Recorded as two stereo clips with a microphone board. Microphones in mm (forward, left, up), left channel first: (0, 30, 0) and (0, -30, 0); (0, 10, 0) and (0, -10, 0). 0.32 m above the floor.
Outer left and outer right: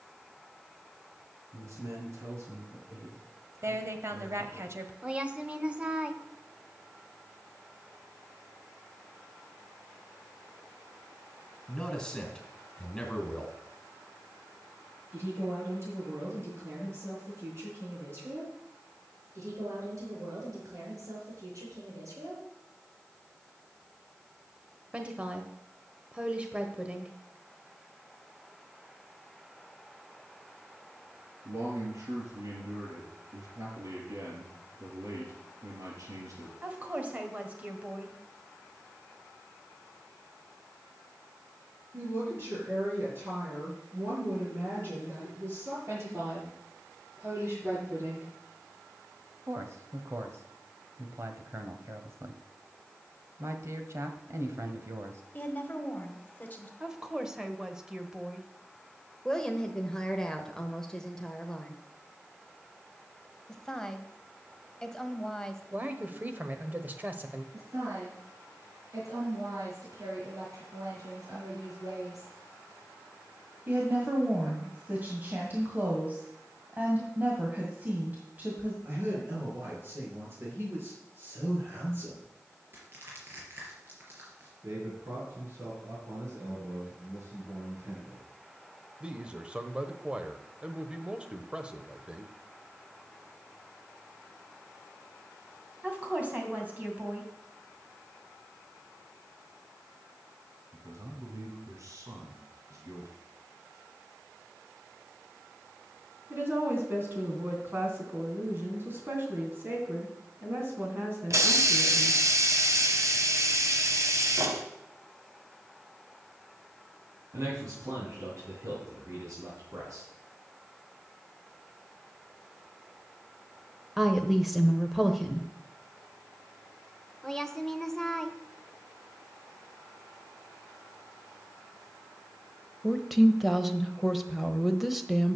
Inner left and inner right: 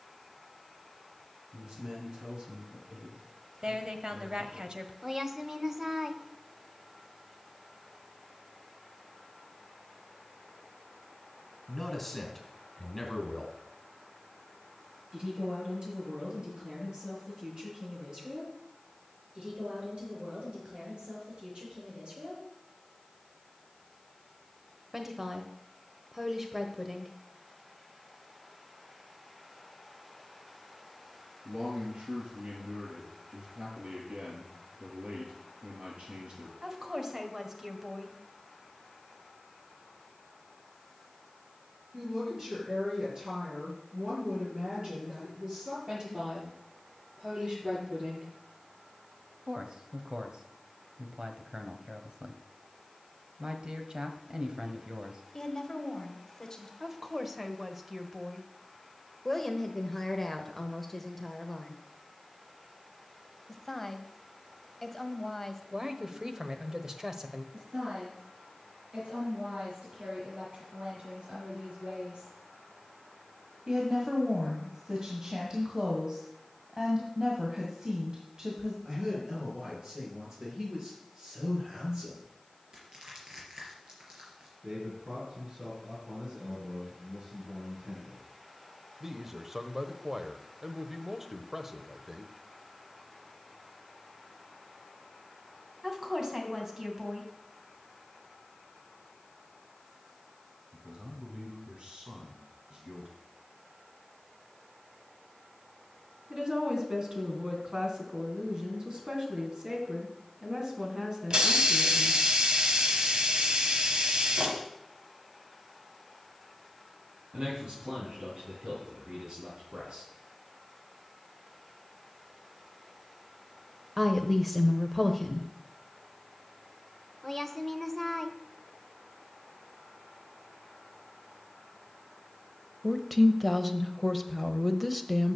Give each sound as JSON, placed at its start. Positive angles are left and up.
{"t": 1.5, "sound": "a man speaking", "side_deg": -60, "distance_m": 4.0}
{"t": 3.6, "sound": "a woman speaking", "side_deg": -50, "distance_m": 1.3}
{"t": 5.0, "sound": "a woman speaking", "side_deg": -20, "distance_m": 0.9}
{"t": 11.7, "sound": "a man speaking", "side_deg": 10, "distance_m": 3.0}
{"t": 15.1, "sound": "a woman speaking", "side_deg": -45, "distance_m": 7.5}
{"t": 19.4, "sound": "a woman speaking", "side_deg": -65, "distance_m": 6.0}
{"t": 24.9, "sound": "a woman speaking", "side_deg": -20, "distance_m": 1.2}
{"t": 31.4, "sound": "a man speaking", "side_deg": -80, "distance_m": 5.0}
{"t": 36.6, "sound": "a woman speaking", "side_deg": -25, "distance_m": 1.8}
{"t": 41.9, "sound": "a woman speaking", "side_deg": -45, "distance_m": 6.0}
{"t": 45.9, "sound": "a woman speaking", "side_deg": -50, "distance_m": 7.5}
{"t": 49.5, "sound": "a man speaking", "side_deg": -50, "distance_m": 1.5}
{"t": 55.3, "sound": "a woman speaking", "side_deg": 30, "distance_m": 1.9}
{"t": 56.8, "sound": "a woman speaking", "side_deg": -10, "distance_m": 1.2}
{"t": 59.2, "sound": "a woman speaking", "side_deg": 15, "distance_m": 1.2}
{"t": 63.5, "sound": "a woman speaking", "side_deg": 10, "distance_m": 1.3}
{"t": 65.7, "sound": "a man speaking", "side_deg": -30, "distance_m": 1.3}
{"t": 67.5, "sound": "a woman speaking", "side_deg": -75, "distance_m": 4.0}
{"t": 73.7, "sound": "a woman speaking", "side_deg": -30, "distance_m": 1.9}
{"t": 78.8, "sound": "a man speaking", "side_deg": -40, "distance_m": 5.5}
{"t": 82.7, "sound": "crushing", "side_deg": -40, "distance_m": 4.5}
{"t": 84.6, "sound": "a man speaking", "side_deg": -45, "distance_m": 6.0}
{"t": 89.0, "sound": "a man speaking", "side_deg": -15, "distance_m": 1.0}
{"t": 95.8, "sound": "a woman speaking", "side_deg": -30, "distance_m": 2.5}
{"t": 100.7, "sound": "a man speaking", "side_deg": -60, "distance_m": 3.0}
{"t": 106.3, "sound": "a woman speaking", "side_deg": -40, "distance_m": 3.0}
{"t": 111.3, "sound": "a hiss", "side_deg": -60, "distance_m": 1.4}
{"t": 117.3, "sound": "a man speaking", "side_deg": -60, "distance_m": 3.5}
{"t": 124.0, "sound": "a woman speaking", "side_deg": 0, "distance_m": 0.9}
{"t": 127.2, "sound": "a woman speaking", "side_deg": 10, "distance_m": 0.9}
{"t": 132.8, "sound": "a woman speaking", "side_deg": 0, "distance_m": 1.1}